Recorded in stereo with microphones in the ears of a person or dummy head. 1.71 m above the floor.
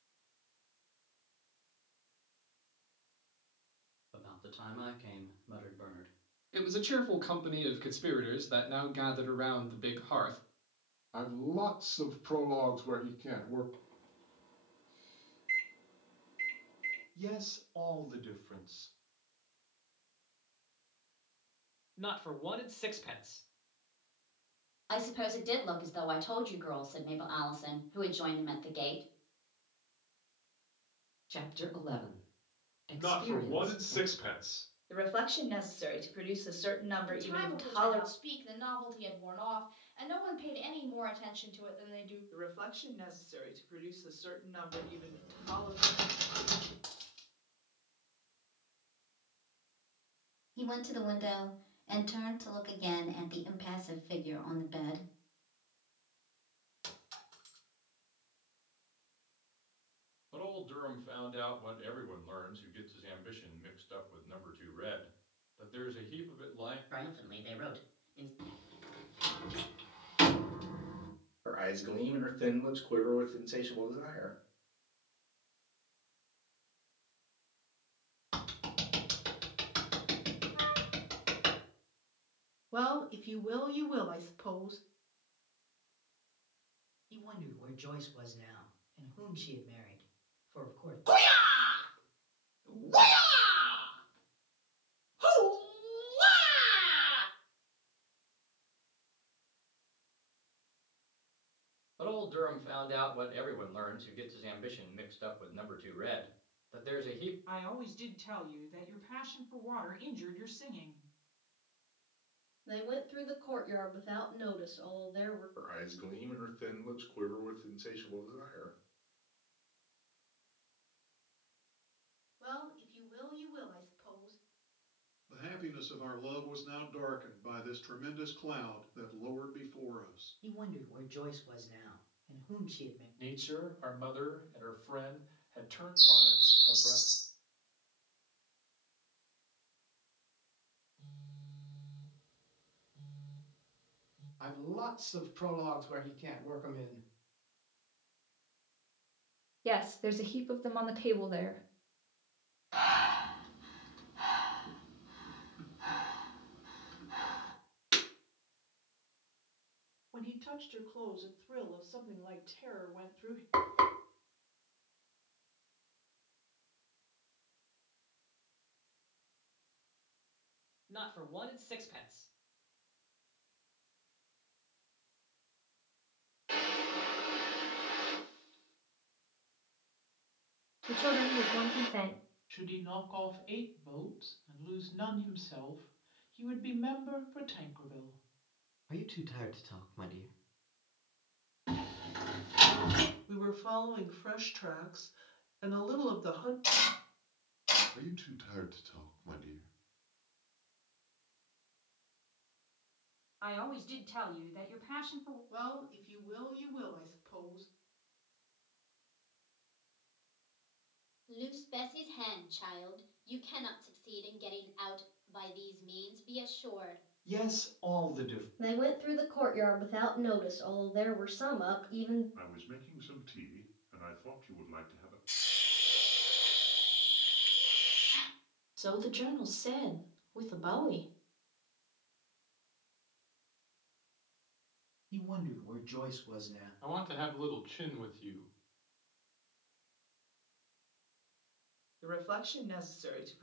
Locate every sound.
4.1 s a man speaking: 60° right (ahead or behind), 0.6 m
6.5 s a man speaking: 80° right, 0.8 m
11.1 s a man speaking: 5° right (ahead or behind), 0.7 m
13.7 s a microwave: 15° right (ahead or behind), 0.9 m
17.1 s a man speaking: 65° right (ahead or behind), 1.2 m
22.0 s a man speaking: 10° left (ahead or behind), 0.7 m
24.9 s a woman speaking: 30° left (ahead or behind), 0.8 m
31.3 s a man speaking: 25° left (ahead or behind), 0.8 m
33.0 s a man speaking: 25° left (ahead or behind), 1.0 m
34.9 s a woman speaking: 5° left (ahead or behind), 1.1 m
37.0 s a woman speaking: 45° right (ahead or behind), 1.1 m
42.3 s a woman speaking: 50° right (ahead or behind), 0.8 m
44.7 s a cupboard door: 85° right, 0.9 m
46.8 s a dropped coin: centre (ahead or behind), 1.4 m
50.6 s a woman speaking: 15° left (ahead or behind), 1.2 m
56.8 s a clink: 45° right (ahead or behind), 1.2 m
60.3 s a man speaking: centre (ahead or behind), 1.2 m
66.9 s a man speaking: 50° right (ahead or behind), 1.6 m
68.4 s a door slam: 40° right (ahead or behind), 1.6 m
71.5 s a man speaking: 55° right (ahead or behind), 0.7 m
78.3 s a clap: 45° right (ahead or behind), 1.7 m
80.5 s a flute: 20° right (ahead or behind), 1.8 m
82.7 s a woman speaking: 5° right (ahead or behind), 0.8 m
87.1 s a man speaking: 50° right (ahead or behind), 1.8 m
91.1 s a shout: 70° right (ahead or behind), 1.3 m
102.0 s a man speaking: 60° right (ahead or behind), 0.7 m
107.5 s a woman speaking: 60° right (ahead or behind), 1.5 m
112.7 s a woman speaking: 30° right (ahead or behind), 1.4 m
115.6 s a man speaking: 15° left (ahead or behind), 1.0 m
122.4 s a woman speaking: 50° right (ahead or behind), 1.9 m
125.3 s a man speaking: 65° right (ahead or behind), 1.3 m
130.4 s a man speaking: 80° right, 1.0 m
133.2 s a man speaking: 25° right (ahead or behind), 1.8 m
136.0 s a bird: 50° right (ahead or behind), 1.7 m
141.0 s a phone buzzing: 10° right (ahead or behind), 1.2 m
144.4 s a man speaking: 50° right (ahead or behind), 1.3 m
149.7 s a woman speaking: 15° right (ahead or behind), 0.5 m
152.7 s breathing: 65° right (ahead or behind), 1.2 m
157.9 s breaking glass: 25° right (ahead or behind), 1.6 m
160.1 s a woman speaking: 65° right (ahead or behind), 0.7 m
163.5 s frying: 75° right (ahead or behind), 0.8 m
170.9 s a man speaking: 5° right (ahead or behind), 0.5 m
176.5 s a drawer: 45° right (ahead or behind), 1.3 m
180.9 s a woman speaking: 10° right (ahead or behind), 0.8 m
182.5 s a woman speaking: 10° left (ahead or behind), 1.2 m
188.9 s a man speaking: 5° left (ahead or behind), 0.7 m
191.7 s a door slam: 30° right (ahead or behind), 1.1 m
193.3 s a woman speaking: 70° right (ahead or behind), 0.9 m
196.6 s a camera shutter: 45° left (ahead or behind), 1.4 m
197.9 s a man speaking: 65° right (ahead or behind), 0.8 m
203.4 s a woman speaking: 10° right (ahead or behind), 0.6 m
205.5 s a woman speaking: 60° right (ahead or behind), 1.8 m
211.3 s a woman speaking: 30° left (ahead or behind), 0.9 m
217.2 s a man speaking: 15° left (ahead or behind), 1.0 m
218.6 s a woman speaking: 60° right (ahead or behind), 0.6 m
222.3 s a man speaking: 70° right (ahead or behind), 1.4 m
225.3 s a hiss: 20° left (ahead or behind), 1.0 m
228.8 s a woman speaking: 70° right (ahead or behind), 0.9 m
235.1 s a man speaking: 80° right, 1.2 m
236.8 s a man speaking: 5° left (ahead or behind), 0.8 m
242.0 s a woman speaking: 60° right (ahead or behind), 1.0 m